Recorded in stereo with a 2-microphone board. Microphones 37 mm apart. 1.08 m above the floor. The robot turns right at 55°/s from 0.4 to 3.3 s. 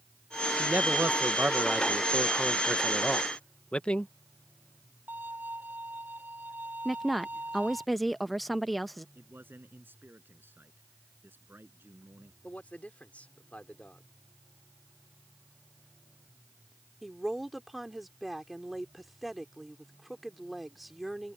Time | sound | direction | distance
0.6 | a man speaking | 110° right | ?
5.1 | a violin | 65° right (ahead or behind) | ?
6.8 | a woman speaking | 5° left (ahead or behind) | ?
9.2 | a man speaking | 75° right (ahead or behind) | ?
12.4 | a man speaking | 45° left (ahead or behind) | ?
17.0 | a woman speaking | centre (ahead or behind) | ?